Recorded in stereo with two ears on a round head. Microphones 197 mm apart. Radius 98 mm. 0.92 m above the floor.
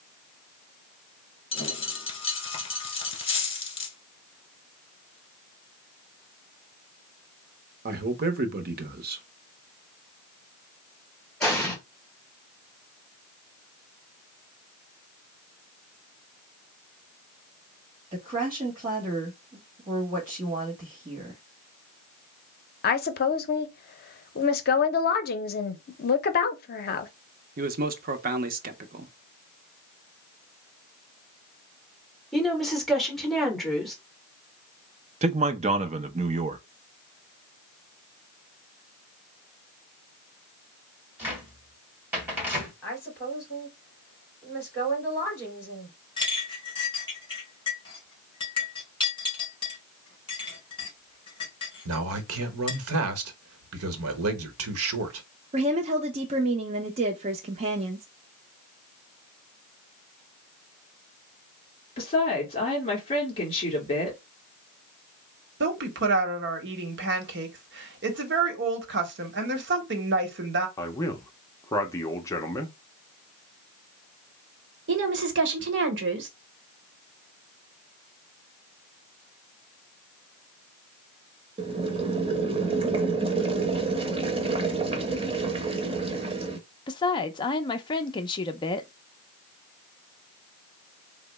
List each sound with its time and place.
1.5 s a dropped coin: 25° left (ahead or behind), 1.1 m
7.8 s a man speaking: 45° right (ahead or behind), 0.7 m
11.4 s an explosion: 5° left (ahead or behind), 2 m
18.1 s a woman speaking: 25° right (ahead or behind), 1.5 m
22.8 s a woman speaking: 45° left (ahead or behind), 0.6 m
27.6 s a man speaking: 40° right (ahead or behind), 0.6 m
32.3 s a woman speaking: centre (ahead or behind), 1.9 m
35.2 s a man speaking: 30° right (ahead or behind), 0.6 m
41.2 s a cupboard door: 10° right (ahead or behind), 1.9 m
42.8 s a woman speaking: 10° left (ahead or behind), 3 m
46.2 s a clink: 20° left (ahead or behind), 2 m
51.9 s a man speaking: 65° right (ahead or behind), 1.0 m
55.5 s a woman speaking: 30° right (ahead or behind), 0.6 m
62.0 s a woman speaking: 25° left (ahead or behind), 2.5 m
65.6 s a woman speaking: 50° right (ahead or behind), 1.1 m
70.8 s a man speaking: 15° left (ahead or behind), 0.7 m
74.9 s a woman speaking: 55° right (ahead or behind), 1.1 m
81.6 s boiling: 25° right (ahead or behind), 0.7 m
86.9 s a woman speaking: 20° left (ahead or behind), 0.5 m